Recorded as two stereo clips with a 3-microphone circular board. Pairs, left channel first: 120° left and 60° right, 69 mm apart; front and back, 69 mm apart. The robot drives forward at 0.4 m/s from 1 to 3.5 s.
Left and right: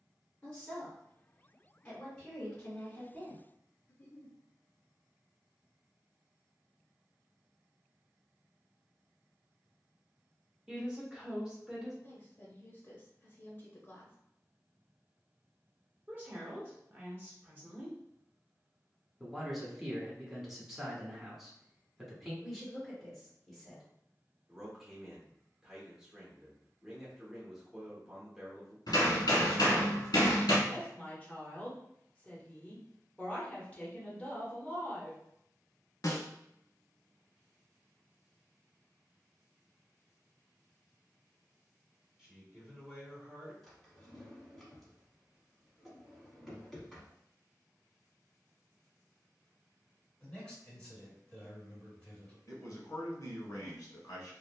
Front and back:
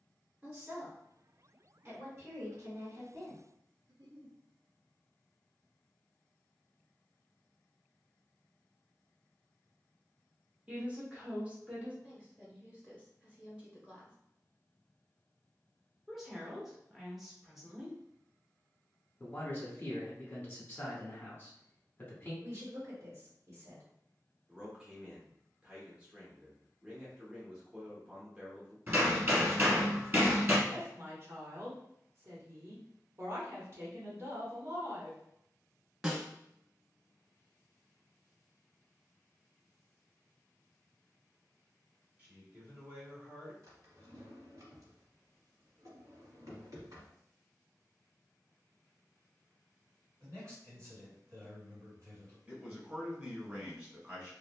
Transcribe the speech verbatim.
Oh, so. At what period can that have been? It is a coast that is... Thanks that you used this, as he emptied the glass. Where's Harold? I asked presently. The waters of fear had begun to subside in the house, but the pink... We should look at this, he said. The rope came in, tight and stringed, and ring after ring was coiled upon the barrel of the... Yes, my child, said he, for I have taken a dove alive. She had given away her heart. The next incident that I remember vividly. It was accordingly arranged that I should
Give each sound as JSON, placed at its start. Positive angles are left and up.
{"t": 0.4, "sound": "a woman speaking", "azimuth_deg": 140, "distance_m": 1.1}
{"t": 3.9, "sound": "a giggle", "azimuth_deg": 180, "distance_m": 0.6}
{"t": 10.7, "sound": "a woman speaking", "azimuth_deg": -125, "distance_m": 1.1}
{"t": 12.0, "sound": "a woman speaking", "azimuth_deg": 125, "distance_m": 0.8}
{"t": 16.1, "sound": "a woman speaking", "azimuth_deg": -95, "distance_m": 1.0}
{"t": 19.2, "sound": "a man speaking", "azimuth_deg": 20, "distance_m": 0.9}
{"t": 22.4, "sound": "a woman speaking", "azimuth_deg": -150, "distance_m": 1.3}
{"t": 24.5, "sound": "a man speaking", "azimuth_deg": -130, "distance_m": 0.7}
{"t": 28.9, "sound": "hammering", "azimuth_deg": 120, "distance_m": 1.3}
{"t": 30.7, "sound": "a woman speaking", "azimuth_deg": 180, "distance_m": 0.9}
{"t": 36.0, "sound": "a snare drum", "azimuth_deg": 105, "distance_m": 0.7}
{"t": 42.2, "sound": "a man speaking", "azimuth_deg": -130, "distance_m": 1.5}
{"t": 43.6, "sound": "a drawer", "azimuth_deg": -150, "distance_m": 1.0}
{"t": 50.2, "sound": "a man speaking", "azimuth_deg": -170, "distance_m": 2.0}
{"t": 52.5, "sound": "a man speaking", "azimuth_deg": 120, "distance_m": 1.3}